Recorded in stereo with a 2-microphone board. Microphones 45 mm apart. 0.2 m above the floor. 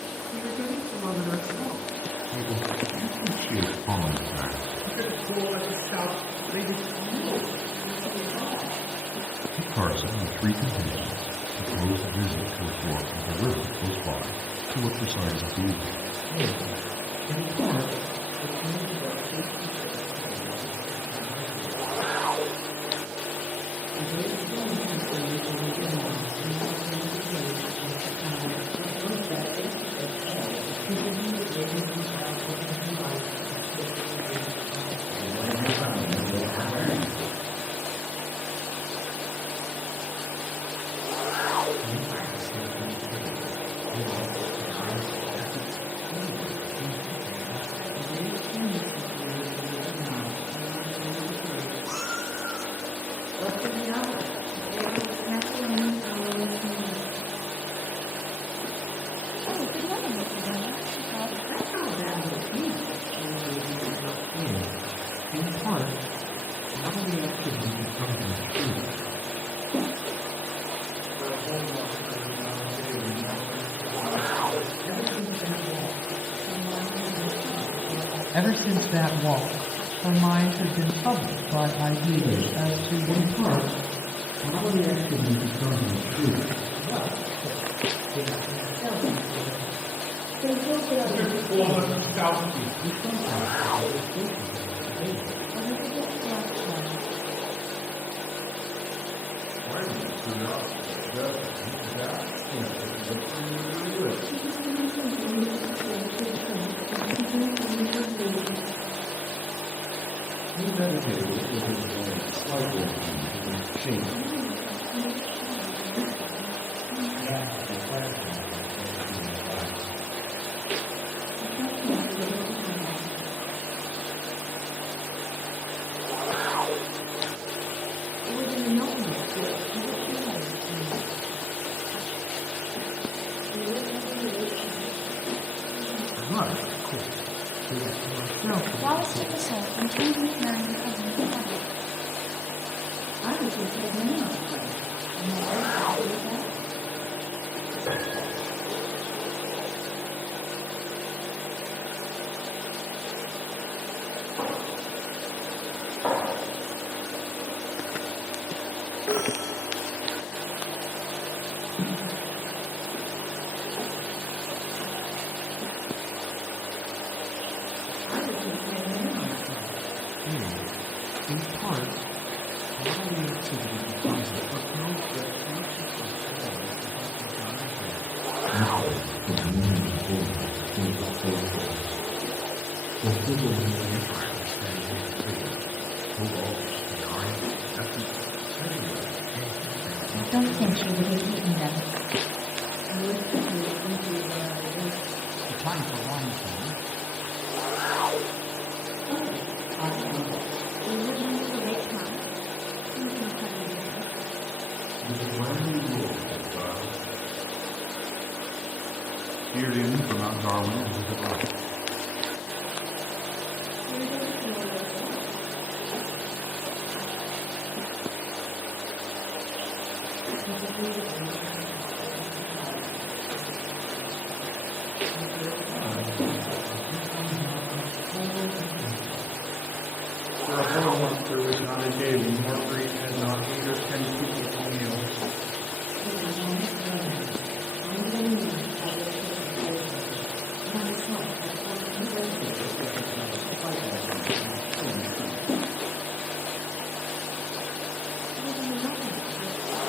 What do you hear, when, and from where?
0.3 s a woman speaking: 25° right (ahead or behind), 1.7 m
2.3 s a man speaking: 40° left (ahead or behind), 1.6 m
4.9 s a man speaking: 65° right (ahead or behind), 3 m
6.9 s a woman speaking: 45° right (ahead or behind), 4 m
9.6 s a man speaking: 20° left (ahead or behind), 1.0 m
16.3 s a man speaking: centre (ahead or behind), 3 m
18.4 s a man speaking: 80° left, 5.5 m
24.0 s a woman speaking: 70° left (ahead or behind), 5 m
28.8 s a man speaking: 25° right (ahead or behind), 6 m
30.9 s a woman speaking: 40° right (ahead or behind), 6 m
35.1 s a man speaking: 45° left (ahead or behind), 6.5 m
41.8 s a man speaking: 5° right (ahead or behind), 3.5 m
48.0 s a woman speaking: 45° left (ahead or behind), 2.5 m
51.9 s a cat meowing: 5° left (ahead or behind), 7.5 m
53.4 s a woman speaking: 25° left (ahead or behind), 3.5 m
55.3 s a woman speaking: 60° left (ahead or behind), 3 m
59.5 s a woman speaking: 10° right (ahead or behind), 1.0 m
61.5 s a woman speaking: 60° left (ahead or behind), 2.5 m
64.3 s a man speaking: 35° right (ahead or behind), 2.0 m
71.2 s a man speaking: 25° right (ahead or behind), 9 m
74.8 s a woman speaking: 45° left (ahead or behind), 3.5 m
78.3 s a woman speaking: 25° left (ahead or behind), 1.0 m
82.1 s a man speaking: 55° left (ahead or behind), 3 m
86.8 s a woman speaking: 40° right (ahead or behind), 4.5 m
91.0 s a man speaking: 30° left (ahead or behind), 4.5 m
92.5 s a man speaking: 35° left (ahead or behind), 2.5 m
95.5 s a woman speaking: 30° left (ahead or behind), 1.3 m
99.7 s a man speaking: 65° left (ahead or behind), 3 m
104.2 s a woman speaking: 20° left (ahead or behind), 6 m
110.5 s a man speaking: 20° right (ahead or behind), 3 m
114.1 s a woman speaking: 15° left (ahead or behind), 3.5 m
117.2 s a man speaking: 65° left (ahead or behind), 5.5 m
121.4 s a woman speaking: 55° left (ahead or behind), 3 m
128.3 s a woman speaking: 30° right (ahead or behind), 2 m
133.5 s a woman speaking: centre (ahead or behind), 8.5 m
136.2 s a woman speaking: 40° left (ahead or behind), 1.6 m
138.8 s a woman speaking: 10° left (ahead or behind), 1.0 m
143.2 s a woman speaking: 15° right (ahead or behind), 8 m
147.9 s a piano: 55° right (ahead or behind), 5 m
154.4 s a clink: 35° left (ahead or behind), 6.5 m
159.1 s a bell: 45° left (ahead or behind), 6.5 m
161.8 s a snare drum: 60° left (ahead or behind), 3.5 m
168.1 s a woman speaking: 65° left (ahead or behind), 4 m
170.2 s a man speaking: 10° right (ahead or behind), 1.3 m
174.5 s a man speaking: 35° left (ahead or behind), 1.4 m
178.5 s a man speaking: 20° right (ahead or behind), 3.5 m
183.8 s a man speaking: 60° left (ahead or behind), 3 m
190.1 s a woman speaking: 20° left (ahead or behind), 1.2 m
192.9 s a woman speaking: 60° left (ahead or behind), 2.5 m
195.5 s a man speaking: 10° right (ahead or behind), 1.2 m
199.1 s a woman speaking: 20° left (ahead or behind), 5 m
200.9 s a woman speaking: 45° right (ahead or behind), 1.5 m
205.0 s a man speaking: 75° left (ahead or behind), 5.5 m
209.5 s a man speaking: 25° right (ahead or behind), 1.3 m
213.9 s a woman speaking: 75° left (ahead or behind), 4 m
220.4 s a woman speaking: 55° left (ahead or behind), 6.5 m
225.6 s a man speaking: 60° left (ahead or behind), 4.5 m
230.5 s a man speaking: 25° right (ahead or behind), 2.5 m
236.0 s a woman speaking: 75° left (ahead or behind), 3.5 m
242.0 s a man speaking: 25° right (ahead or behind), 8 m
248.4 s a woman speaking: 20° left (ahead or behind), 1.9 m